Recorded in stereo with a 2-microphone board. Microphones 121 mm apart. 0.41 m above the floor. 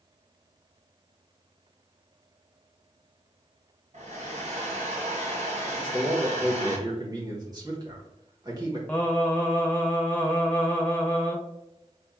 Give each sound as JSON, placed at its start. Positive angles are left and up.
{"t": 3.9, "sound": "a hair dryer", "side_deg": -70, "distance_m": 1.7}
{"t": 5.8, "sound": "a man speaking", "side_deg": -30, "distance_m": 1.2}
{"t": 8.9, "sound": "singing", "side_deg": 15, "distance_m": 0.6}